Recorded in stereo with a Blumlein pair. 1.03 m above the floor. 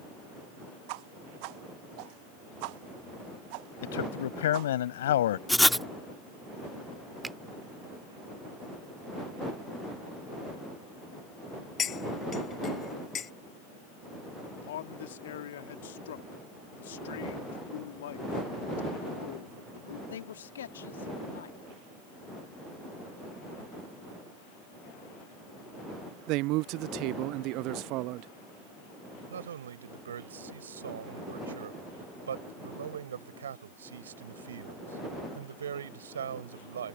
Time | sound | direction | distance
0.9 | a whoosh | 45° right | ?
3.8 | a man speaking | 60° left | ?
5.5 | writing | straight ahead | ?
7.2 | a finger snap | 10° right | ?
11.8 | cutlery clinking | 25° left | ?
14.5 | a man speaking | 60° left | ?
20.1 | a man speaking | 65° left | ?
26.3 | a man speaking | 40° right | ?
29.3 | a man speaking | 65° right | ?